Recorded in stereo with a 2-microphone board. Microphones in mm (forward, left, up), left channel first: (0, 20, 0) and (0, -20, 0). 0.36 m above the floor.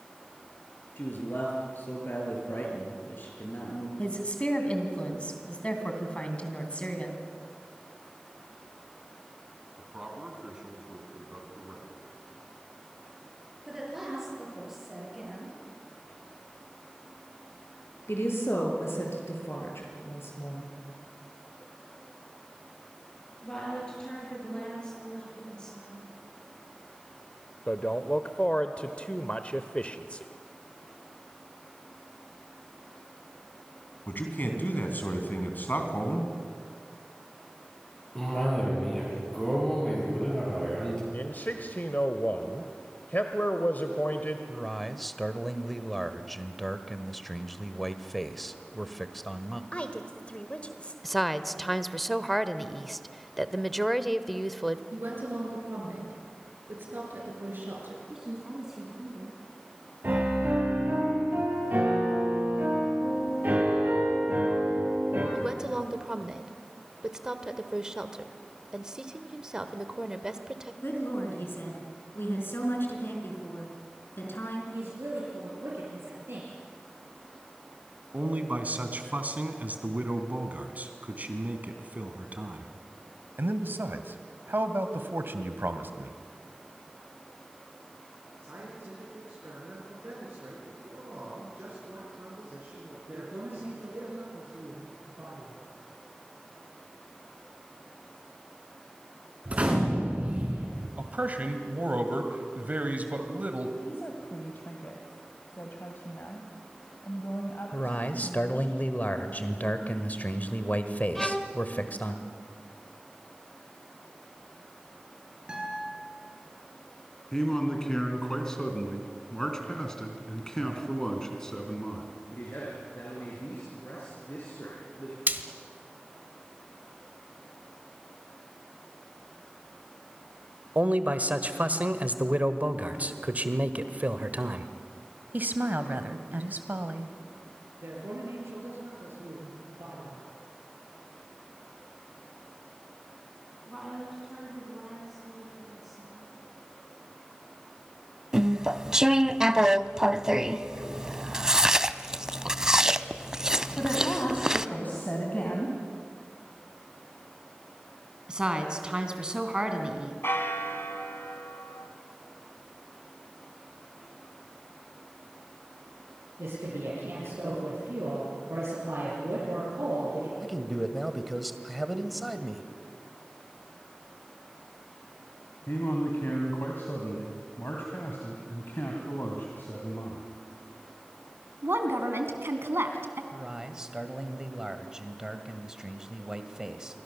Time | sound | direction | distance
1.0 | a man speaking | 50° left (ahead or behind) | 5.5 m
4.0 | a woman speaking | 30° left (ahead or behind) | 3.5 m
9.8 | a man speaking | 15° right (ahead or behind) | 4 m
13.7 | a woman speaking | 10° right (ahead or behind) | 9 m
18.1 | a woman speaking | 75° left (ahead or behind) | 6.5 m
23.4 | a woman speaking | 20° left (ahead or behind) | 7 m
27.7 | a man speaking | 30° left (ahead or behind) | 0.9 m
34.1 | a man speaking | 50° left (ahead or behind) | 3.5 m
38.1 | a cough | 15° left (ahead or behind) | 9.5 m
41.1 | a man speaking | 45° left (ahead or behind) | 1.3 m
44.5 | a man speaking | 5° left (ahead or behind) | 1.4 m
49.7 | a woman speaking | 30° left (ahead or behind) | 1.3 m
51.0 | a woman speaking | centre (ahead or behind) | 0.9 m
54.9 | a woman speaking | 55° right (ahead or behind) | 7 m
58.1 | a woman speaking | 15° right (ahead or behind) | 3 m
60.0 | a piano | 50° right (ahead or behind) | 6.5 m
65.3 | a woman speaking | 15° right (ahead or behind) | 1.3 m
70.8 | a woman speaking | 60° left (ahead or behind) | 5 m
74.7 | a woman speaking | 65° right (ahead or behind) | 6 m
78.1 | a man speaking | 40° right (ahead or behind) | 2.5 m
83.4 | a man speaking | 60° right (ahead or behind) | 1.9 m
88.4 | a man speaking | 60° right (ahead or behind) | 5.5 m
93.1 | a man speaking | 50° right (ahead or behind) | 5 m
99.5 | a gunshot | 30° right (ahead or behind) | 5 m
101.0 | a man speaking | 40° right (ahead or behind) | 2.0 m
103.8 | a woman speaking | 55° left (ahead or behind) | 2 m
107.7 | a man speaking | 40° left (ahead or behind) | 1.4 m
111.2 | a violin | 5° left (ahead or behind) | 1.1 m
115.5 | a guitar | 20° right (ahead or behind) | 7 m
117.3 | a man speaking | 15° left (ahead or behind) | 3.5 m
122.3 | a man speaking | 60° left (ahead or behind) | 6 m
125.3 | frying | 50° right (ahead or behind) | 1.2 m
130.8 | a man speaking | 40° right (ahead or behind) | 1.3 m
135.3 | a woman speaking | 50° right (ahead or behind) | 1.8 m
137.8 | a man speaking | 75° right (ahead or behind) | 6.5 m
143.7 | a woman speaking | 5° right (ahead or behind) | 4 m
148.3 | chewing | 15° right (ahead or behind) | 0.6 m
153.8 | a woman speaking | 45° left (ahead or behind) | 3 m
158.3 | a woman speaking | 20° right (ahead or behind) | 2.5 m
160.2 | a bell | 70° left (ahead or behind) | 2 m
166.4 | a woman speaking | 80° right | 9.5 m
170.4 | a man speaking | centre (ahead or behind) | 1.7 m
175.7 | a man speaking | 60° left (ahead or behind) | 3 m
181.6 | a woman speaking | 70° right (ahead or behind) | 2.5 m
183.3 | a man speaking | 15° right (ahead or behind) | 2 m